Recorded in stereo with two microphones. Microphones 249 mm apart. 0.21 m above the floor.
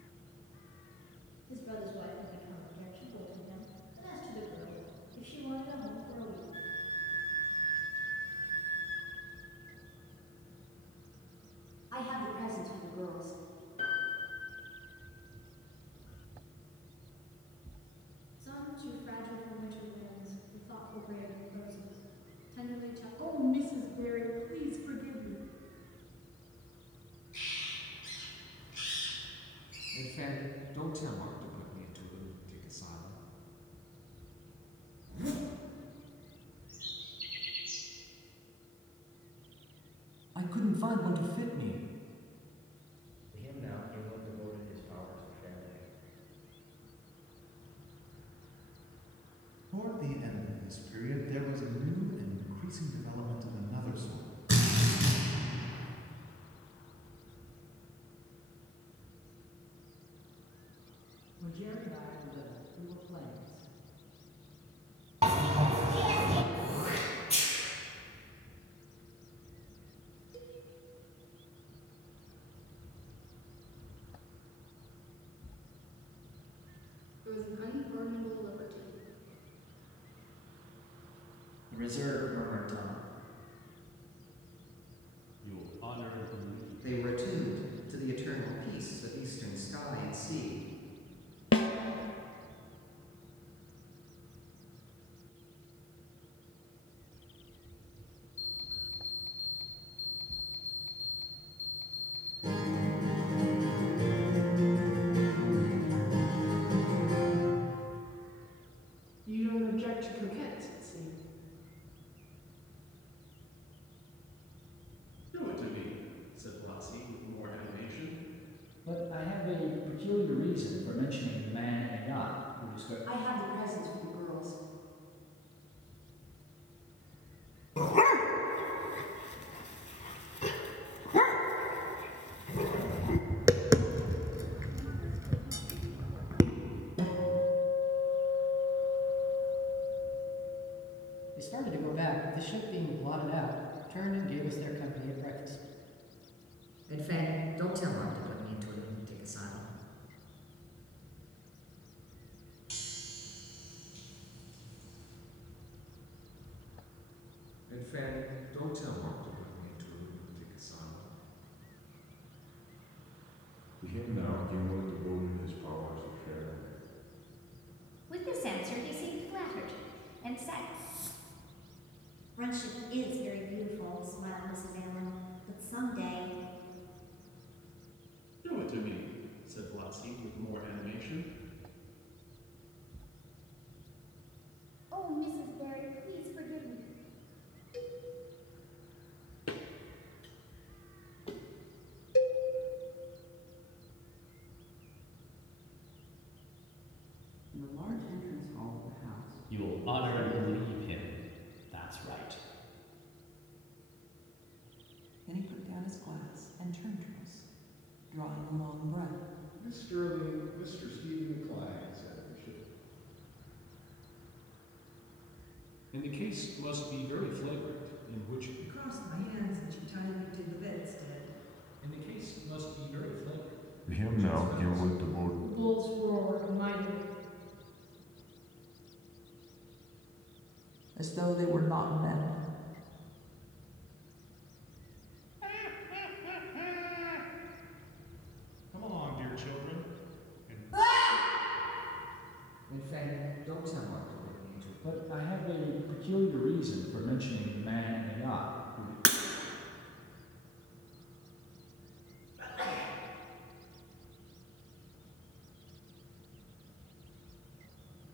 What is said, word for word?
His brother's wife had become again, she told him, and as to the girl, if she wanted a home for a week. I have the presents for the girls. Some too fragile for winter winds, the thoughtful gray of the roses, tenderly chuckled. Oh, Missus Berry, please forgive me. Hey, Fanny, don't tell Mark to put me into a lunatic asylum. I couldn't find one to fit me. To him now, England devoted his powers to family. Toward the end of this period, there was a new and increasing development of another sort. When Jerry and I were little, we were playing. It was an unpardonable liberty. Reserve, murmured Tom. You'll honor and believe. They were attuned to the eternal peace of eastern sky and sea. But I have a peculiar reason for mentioning the man in a yacht who is good. I have the presents for the girls. They started to go back, but the ship being blotted out, turned and gave us their company at breakfast. And Fanny, don't tell Mom to put me into a lunatic asylum. And Fanny, don't tell Mom to put me into a lunatic asylum. To him now, Gimlet devoted his powers to family. With this answer, he seemed flattered, and said, "Friendship is very beautiful," smiled Missus Allen, "but someday..." "Show it to me," said Flossie with more animation. "Oh, Missus Berry, please forgive me." In the large entrance hall of the house, "You will honor and believe him. That's right." Then he put down his glass and turned to us, drawing a long breath. "Miss Sterling, Mister Stephen Klein," said the bishop. "And the case must be very flagrant, in which..." "You crossed my hands and you tied me to the bedstead." "And the case must be very flagrant." To him now, Gimlet devoted. The bulls roared mightily, as though they were not men. "Come along, dear children." And, and Fanny, don't tell Mark to put me into it. But I have a peculiar reason for mentioning the man in the yacht.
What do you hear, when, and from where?
1.5 s a woman speaking: 75° left (ahead or behind), 3.5 m
6.5 s a flute: 25° left (ahead or behind), 2.5 m
11.9 s a woman speaking: 15° left (ahead or behind), 3 m
13.8 s a piano: 30° left (ahead or behind), 2 m
18.4 s a woman speaking: 45° left (ahead or behind), 2.5 m
23.2 s a woman speaking: 45° right (ahead or behind), 1.8 m
27.3 s a bird: 30° left (ahead or behind), 4.5 m
29.9 s a man speaking: 30° left (ahead or behind), 1.5 m
35.0 s a zipper: 55° right (ahead or behind), 1.8 m
36.7 s a bird: 35° right (ahead or behind), 2 m
40.4 s a man speaking: 20° right (ahead or behind), 1.2 m
43.3 s a man speaking: 5° right (ahead or behind), 3 m
49.7 s a man speaking: 35° right (ahead or behind), 1.7 m
54.5 s a drill: 55° right (ahead or behind), 3 m
61.4 s a man speaking: 20° left (ahead or behind), 2.5 m
65.2 s a bell: 25° right (ahead or behind), 0.6 m
66.5 s throat clearing: 25° left (ahead or behind), 3.5 m
70.3 s a cowbell: 15° left (ahead or behind), 1.4 m
77.2 s a woman speaking: 50° right (ahead or behind), 2 m
81.7 s a man speaking: 40° right (ahead or behind), 2 m
85.4 s a man speaking: 20° left (ahead or behind), 1.1 m
86.8 s a man speaking: 50° left (ahead or behind), 2.5 m
91.5 s a snare drum: 70° left (ahead or behind), 0.8 m
98.4 s an alarm clock: 10° left (ahead or behind), 0.8 m
102.4 s a guitar: 15° right (ahead or behind), 2.5 m
109.3 s a woman speaking: centre (ahead or behind), 2.5 m
115.3 s a woman speaking: 70° left (ahead or behind), 3 m
118.9 s a man speaking: 30° left (ahead or behind), 1.3 m
123.1 s a woman speaking: 55° left (ahead or behind), 3 m
127.8 s a dog barking: 30° left (ahead or behind), 0.7 m
133.3 s tapping: 15° right (ahead or behind), 0.5 m
137.0 s a guitar: 20° right (ahead or behind), 1.8 m
141.4 s a man speaking: 35° left (ahead or behind), 1.4 m
146.9 s a man speaking: 65° right (ahead or behind), 2 m
152.7 s a chime: 25° left (ahead or behind), 1.4 m
157.7 s a man speaking: 65° left (ahead or behind), 2.5 m
163.8 s a man speaking: 25° right (ahead or behind), 3.5 m
168.1 s a woman speaking: centre (ahead or behind), 1.5 m
170.7 s a whoosh: centre (ahead or behind), 1.3 m
172.4 s a woman speaking: 35° left (ahead or behind), 2.5 m
178.4 s a woman speaking: 35° left (ahead or behind), 2.5 m
184.9 s a woman speaking: 15° right (ahead or behind), 1.0 m
187.7 s a cowbell: 5° left (ahead or behind), 1.2 m
189.5 s footsteps: 80° left, 1.0 m; by 191.4 s 20° left (ahead or behind), 1.6 m
192.2 s a cowbell: 80° left, 1.0 m
197.5 s a man speaking: 10° right (ahead or behind), 1.7 m
199.5 s a man speaking: 30° left (ahead or behind), 1.4 m
205.3 s a woman speaking: 25° right (ahead or behind), 1.1 m
209.6 s a man speaking: 35° left (ahead or behind), 3.5 m
215.9 s a man speaking: 35° left (ahead or behind), 1.6 m
218.6 s a woman speaking: 45° right (ahead or behind), 2.5 m
221.8 s a man speaking: 50° right (ahead or behind), 2 m
223.9 s a man speaking: 5° left (ahead or behind), 1.0 m
225.4 s a woman speaking: 45° right (ahead or behind), 1.8 m
231.0 s a woman speaking: 15° right (ahead or behind), 1.2 m
235.4 s laughter: 25° left (ahead or behind), 1.1 m
238.7 s a man speaking: 40° left (ahead or behind), 1.3 m
240.7 s a scream: 15° left (ahead or behind), 1.6 m
242.7 s a man speaking: 20° right (ahead or behind), 3 m
244.8 s a man speaking: 20° left (ahead or behind), 1.1 m
249.1 s breaking glass: 60° right (ahead or behind), 1.0 m
252.4 s a sneeze: 45° right (ahead or behind), 2.5 m